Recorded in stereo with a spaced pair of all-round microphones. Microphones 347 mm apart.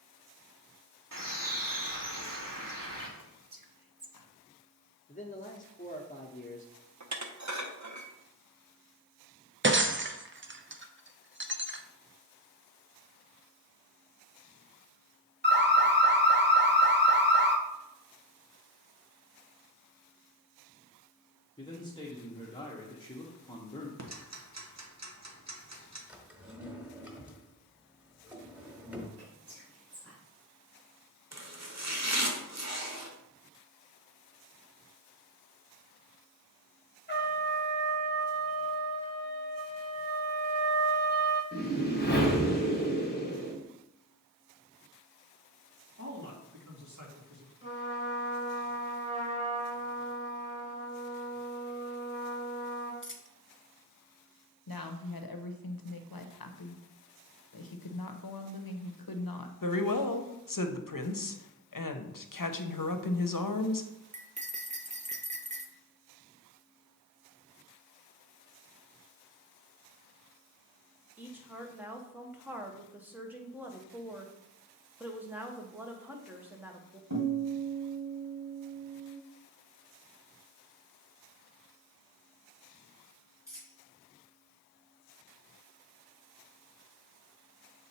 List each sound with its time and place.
1.1 s a bird: 65° right (ahead or behind), 1.2 m
3.2 s whispering: 75° right (ahead or behind), 1.0 m
5.1 s a man speaking: 20° left (ahead or behind), 0.7 m
7.0 s dishes clattering: 55° right (ahead or behind), 0.7 m
9.6 s breaking glass: 35° right (ahead or behind), 0.5 m
15.4 s an alarm: 30° right (ahead or behind), 1.1 m
21.6 s a man speaking: 15° left (ahead or behind), 0.9 m
24.0 s ticking: 50° right (ahead or behind), 1.0 m
26.1 s a drawer: 5° right (ahead or behind), 1.3 m
29.2 s whispering: 5° left (ahead or behind), 4 m
31.3 s chopping: 50° right (ahead or behind), 1.0 m
37.1 s a trumpet: 30° left (ahead or behind), 1.1 m
41.5 s a whoosh: 30° left (ahead or behind), 1.3 m
46.0 s a man speaking: 55° right (ahead or behind), 2 m
47.6 s a trumpet: 30° left (ahead or behind), 1.6 m
53.0 s a dropped coin: 35° left (ahead or behind), 0.8 m
54.7 s a woman speaking: 80° left, 0.7 m
59.6 s a woman speaking: 65° left (ahead or behind), 0.7 m
64.1 s cutlery clinking: 20° right (ahead or behind), 0.7 m
71.2 s a woman speaking: 5° right (ahead or behind), 1.0 m
77.1 s a guitar: 60° right (ahead or behind), 2 m
83.5 s a dropped coin: 10° right (ahead or behind), 3.5 m